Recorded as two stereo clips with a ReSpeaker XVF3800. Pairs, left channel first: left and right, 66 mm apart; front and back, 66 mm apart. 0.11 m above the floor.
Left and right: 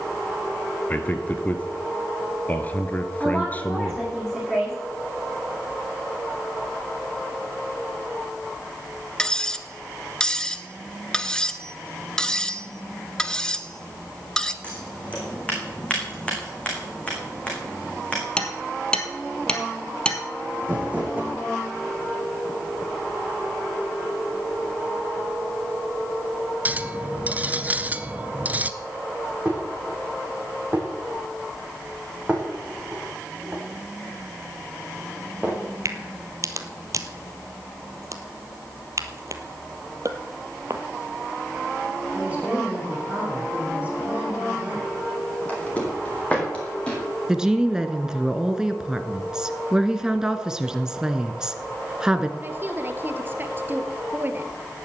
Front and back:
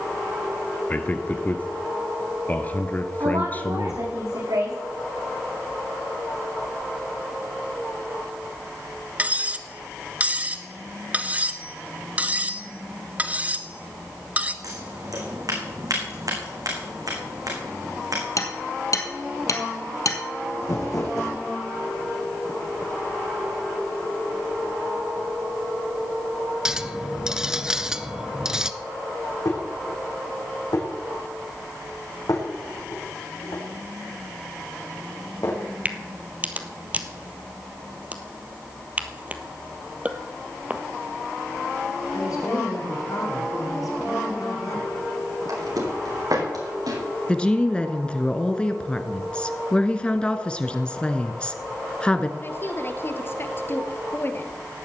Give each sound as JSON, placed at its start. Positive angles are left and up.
{"t": 0.9, "sound": "a man speaking", "azimuth_deg": 40, "distance_m": 1.3}
{"t": 3.2, "sound": "a woman speaking", "azimuth_deg": 175, "distance_m": 9.5}
{"t": 9.2, "sound": "cutlery clinking", "azimuth_deg": 155, "distance_m": 0.9}
{"t": 14.6, "sound": "scissors", "azimuth_deg": 160, "distance_m": 6.5}
{"t": 18.4, "sound": "hammering", "azimuth_deg": 15, "distance_m": 2.0}
{"t": 20.6, "sound": "crumpling", "azimuth_deg": -25, "distance_m": 4.5}
{"t": 26.6, "sound": "a clink", "azimuth_deg": -115, "distance_m": 0.7}
{"t": 29.4, "sound": "dishes clattering", "azimuth_deg": -20, "distance_m": 5.0}
{"t": 35.9, "sound": "a crack", "azimuth_deg": -120, "distance_m": 1.2}
{"t": 42.1, "sound": "a woman speaking", "azimuth_deg": -25, "distance_m": 6.5}
{"t": 45.5, "sound": "footsteps", "azimuth_deg": 155, "distance_m": 7.0}
{"t": 47.3, "sound": "a woman speaking", "azimuth_deg": -35, "distance_m": 1.1}
{"t": 52.4, "sound": "a woman speaking", "azimuth_deg": -45, "distance_m": 1.9}